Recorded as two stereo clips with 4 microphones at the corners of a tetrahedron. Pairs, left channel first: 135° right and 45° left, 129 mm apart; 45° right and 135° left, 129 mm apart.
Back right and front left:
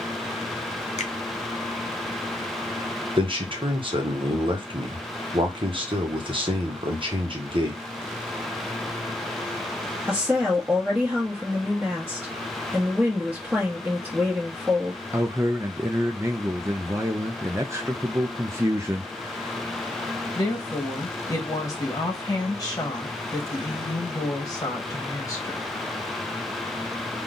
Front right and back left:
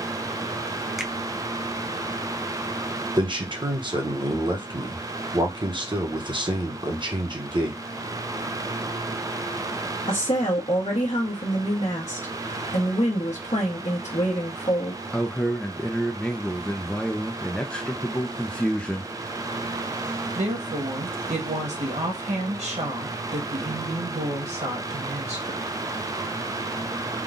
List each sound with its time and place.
1.0 s a finger snap: 140° right, 0.6 m
3.2 s a man speaking: 90° left, 1.1 m
10.1 s a woman speaking: 30° right, 1.2 m
15.1 s a man speaking: 20° left, 0.5 m
20.4 s a woman speaking: 165° left, 1.4 m